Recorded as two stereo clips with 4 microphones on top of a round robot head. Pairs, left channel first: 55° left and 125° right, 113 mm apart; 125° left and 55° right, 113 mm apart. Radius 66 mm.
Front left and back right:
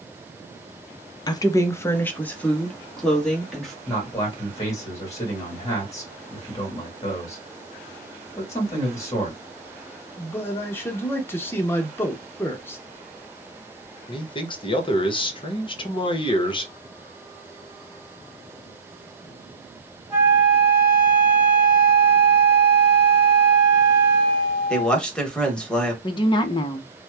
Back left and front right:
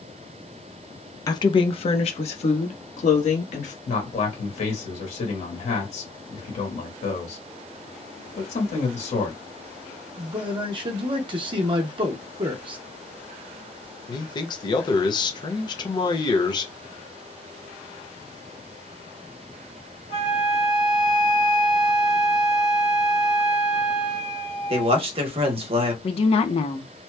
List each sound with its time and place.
1.3 s a woman speaking: 85° left, 0.5 m; by 3.7 s 145° left, 1.5 m
3.9 s a man speaking: 115° left, 1.7 m
10.2 s a man speaking: 15° right, 0.7 m
14.1 s a man speaking: 85° left, 0.8 m
20.1 s a flute: 165° left, 1.1 m
24.7 s a man speaking: 25° right, 0.9 m
26.0 s a woman speaking: 100° left, 0.6 m